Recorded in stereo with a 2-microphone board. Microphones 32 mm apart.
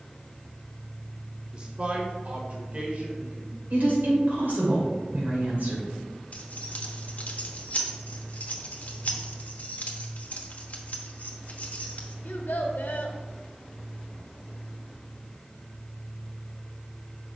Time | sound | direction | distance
1.5 | a man speaking | 25° right (ahead or behind) | 1.0 m
3.7 | a woman speaking | 60° right (ahead or behind) | 2.5 m
6.3 | keys jangling | 45° left (ahead or behind) | 0.8 m
12.2 | a child speaking | 70° left (ahead or behind) | 1.0 m